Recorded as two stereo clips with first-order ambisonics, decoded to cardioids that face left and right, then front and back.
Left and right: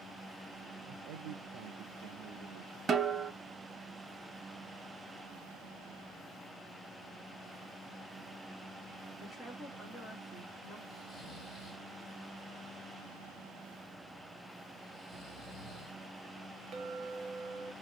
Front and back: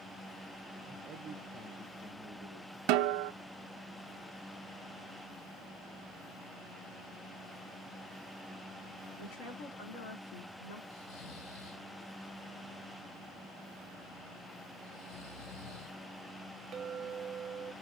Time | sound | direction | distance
0.9 | a man speaking | 125° right | 0.8 m
2.9 | a snare drum | 160° right | 0.6 m
9.2 | a woman speaking | straight ahead | 3.5 m
10.9 | snoring | 5° left | 3 m
16.7 | a clink | 125° right | 1.0 m